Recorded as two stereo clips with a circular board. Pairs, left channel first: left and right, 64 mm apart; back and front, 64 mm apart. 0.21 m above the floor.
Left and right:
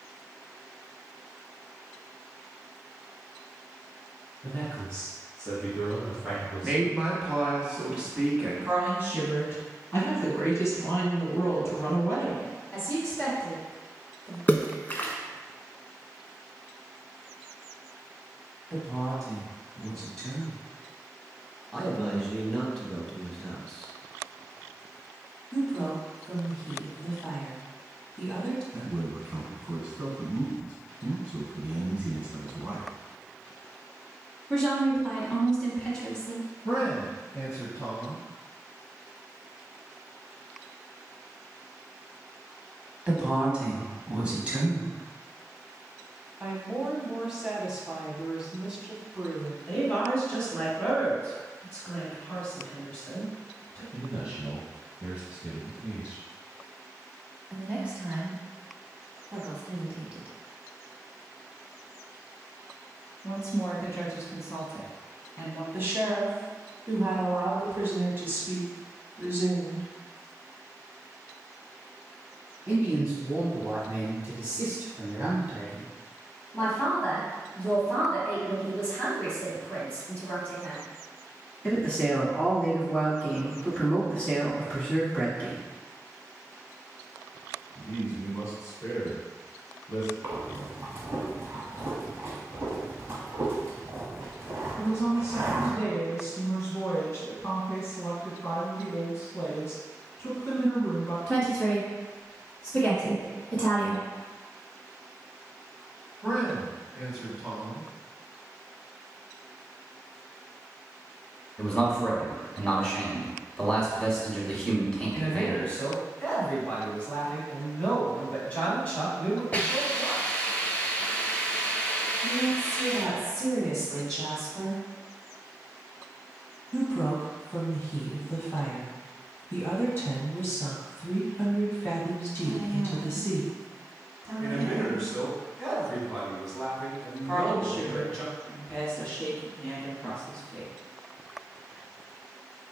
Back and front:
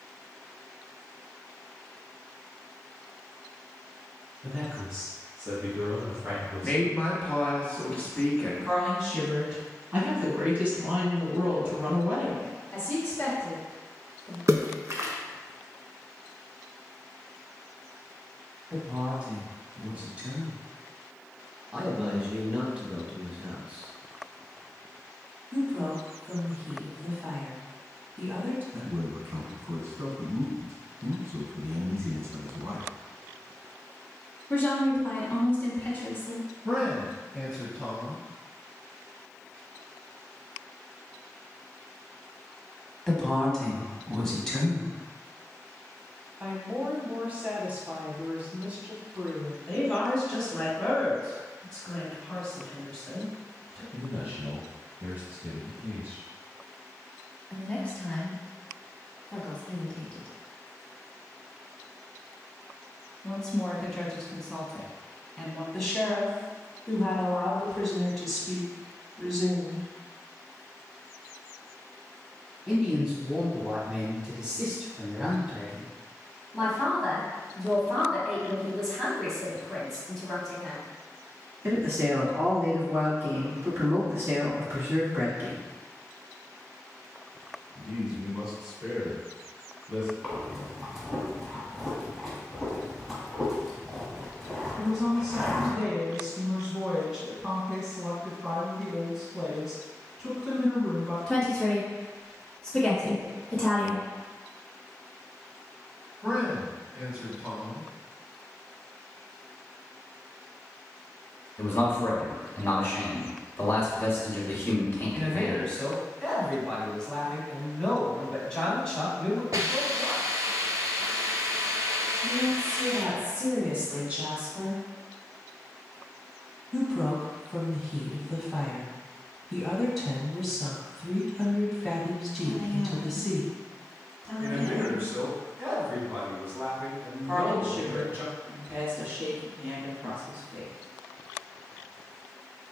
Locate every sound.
4.4 s a man speaking: 90° left, 1.2 m; by 7.0 s 5° right, 1.8 m
6.6 s a woman speaking: 145° right, 1.1 m
8.6 s a woman speaking: 65° right, 1.5 m
9.9 s a woman speaking: 55° left, 2.0 m
12.7 s a woman speaking: 150° left, 1.4 m
14.5 s a splash: 30° left, 0.5 m
18.7 s a woman speaking: 15° left, 1.0 m
21.7 s a man speaking: 20° left, 1.0 m
25.5 s a woman speaking: 15° left, 1.3 m
28.7 s a man speaking: 20° right, 1.5 m
34.5 s a woman speaking: 160° left, 1.2 m
36.6 s a man speaking: 90° left, 1.5 m
43.1 s a woman speaking: 110° right, 1.0 m
46.4 s a woman speaking: 20° right, 1.1 m
49.7 s a woman speaking: 105° left, 1.6 m
53.9 s a man speaking: 30° right, 1.7 m
57.5 s a woman speaking: 135° right, 1.0 m
63.2 s a woman speaking: 105° left, 1.4 m
65.7 s a woman speaking: 100° right, 1.1 m
72.7 s a man speaking: 65° right, 1.1 m
76.5 s a man speaking: 95° left, 1.5 m
81.6 s a man speaking: 30° left, 1.8 m
87.8 s a man speaking: 70° left, 1.4 m
90.2 s breathing: 85° right, 1.3 m
94.8 s a woman speaking: 75° left, 1.9 m
101.3 s a woman speaking: 115° left, 1.2 m
106.2 s a man speaking: 5° right, 1.6 m
111.6 s a man speaking: 160° left, 1.3 m
115.1 s a man speaking: 120° left, 1.2 m
119.5 s a hiss: 25° left, 0.6 m
122.2 s a woman speaking: straight ahead, 1.4 m
126.7 s a woman speaking: 95° left, 1.5 m
132.4 s a woman speaking: 125° right, 1.4 m
134.4 s a man speaking: 10° left, 1.5 m
137.2 s a woman speaking: 30° left, 1.6 m